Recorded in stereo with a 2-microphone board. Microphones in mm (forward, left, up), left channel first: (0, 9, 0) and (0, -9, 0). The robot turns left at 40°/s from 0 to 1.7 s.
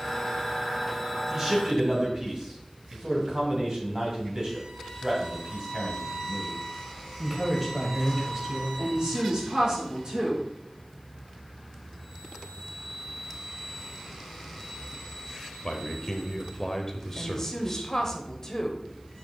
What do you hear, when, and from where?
1.3 s a man speaking: 30° right (ahead or behind), 2.5 m; by 6.5 s 40° right (ahead or behind), 2.5 m
7.2 s a man speaking: 20° right (ahead or behind), 1.6 m
8.8 s a woman speaking: 40° right (ahead or behind), 3.5 m
15.6 s a man speaking: 20° left (ahead or behind), 0.9 m
17.2 s a woman speaking: 25° left (ahead or behind), 1.0 m